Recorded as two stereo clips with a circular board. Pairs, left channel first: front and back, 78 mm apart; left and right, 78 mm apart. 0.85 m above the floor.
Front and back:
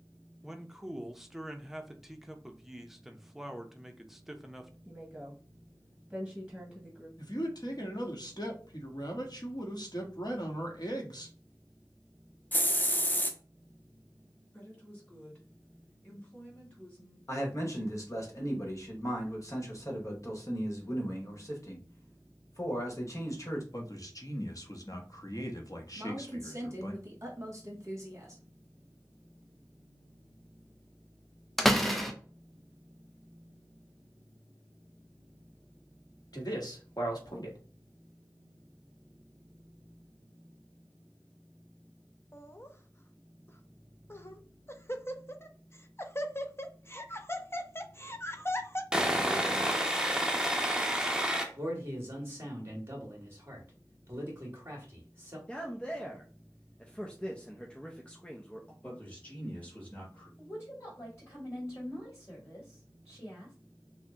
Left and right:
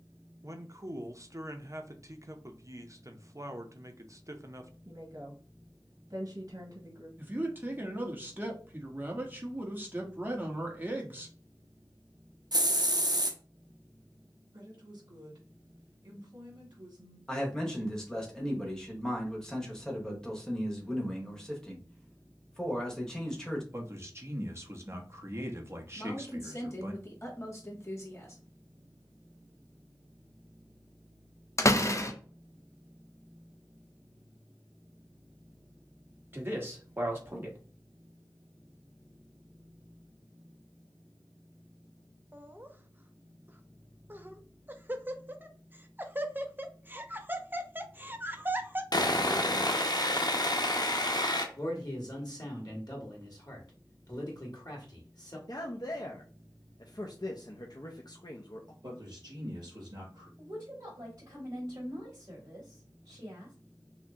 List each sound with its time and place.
0.4 s a man speaking: 95° right, 0.6 m
4.8 s a woman speaking: 85° right, 1.3 m
7.2 s a man speaking: 25° right, 1.1 m
12.5 s a hiss: 65° right, 0.6 m
14.5 s a woman speaking: 65° right, 2.5 m
17.3 s a man speaking: 10° left, 1.3 m
23.7 s a man speaking: 35° right, 0.9 m
25.9 s a woman speaking: 140° left, 1.7 m
31.6 s a door slam: 85° left, 0.5 m
36.3 s a man speaking: 30° right, 1.3 m
42.3 s laughter: 40° right, 0.6 m
48.9 s sawing: 100° left, 0.6 m
51.5 s a man speaking: 120° left, 1.9 m
55.5 s a man speaking: 75° left, 0.5 m
58.8 s a man speaking: 70° right, 3 m
60.4 s a woman speaking: 50° right, 3 m